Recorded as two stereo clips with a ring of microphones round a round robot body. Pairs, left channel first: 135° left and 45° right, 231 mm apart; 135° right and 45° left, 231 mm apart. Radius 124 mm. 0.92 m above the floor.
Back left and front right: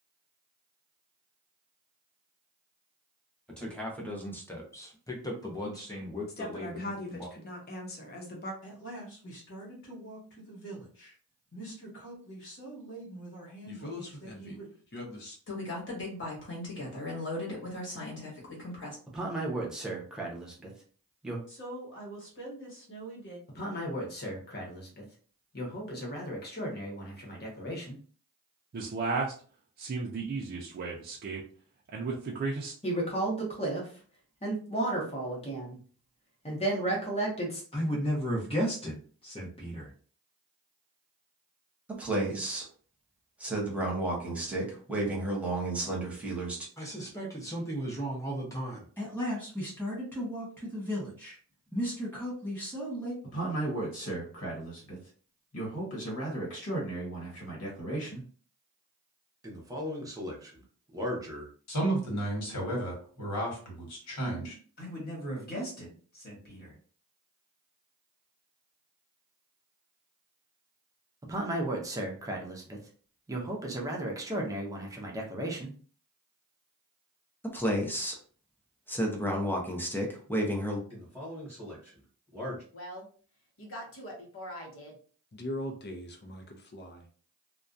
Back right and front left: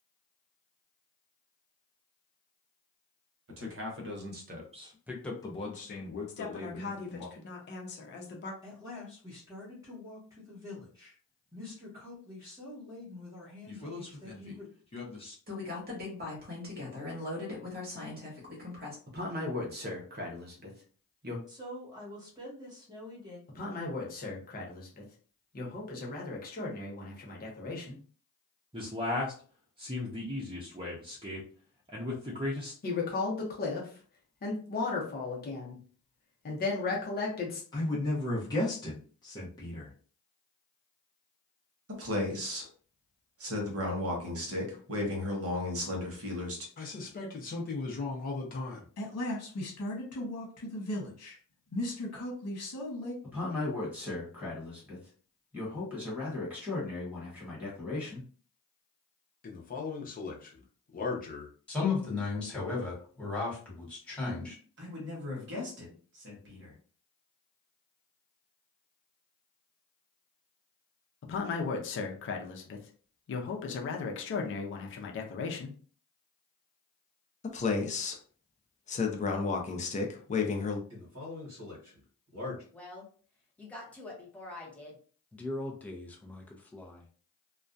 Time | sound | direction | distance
3.5 | a man speaking | 50° left | 1.1 m
6.3 | a woman speaking | straight behind | 0.7 m
8.6 | a man speaking | 115° left | 1.1 m
13.7 | a man speaking | 165° left | 0.8 m
15.5 | a woman speaking | 95° left | 1.0 m
19.1 | a man speaking | 40° left | 0.8 m
21.5 | a woman speaking | 115° left | 1.2 m
23.5 | a man speaking | 175° left | 1.0 m
28.7 | a man speaking | 15° right | 0.5 m
32.8 | a woman speaking | 170° right | 0.8 m
37.7 | a man speaking | 170° left | 0.8 m
41.9 | a man speaking | 40° left | 0.9 m
46.8 | a man speaking | 155° right | 0.7 m
49.0 | a man speaking | 145° right | 1.4 m
53.2 | a man speaking | 130° left | 1.5 m
59.4 | a man speaking | 110° right | 0.8 m
61.7 | a man speaking | 140° left | 1.3 m
64.8 | a man speaking | 85° left | 1.1 m
71.2 | a man speaking | 120° right | 0.6 m
77.4 | a man speaking | 150° right | 0.6 m
80.9 | a man speaking | 55° left | 1.2 m
82.7 | a woman speaking | 140° left | 1.0 m
85.3 | a man speaking | 145° left | 0.6 m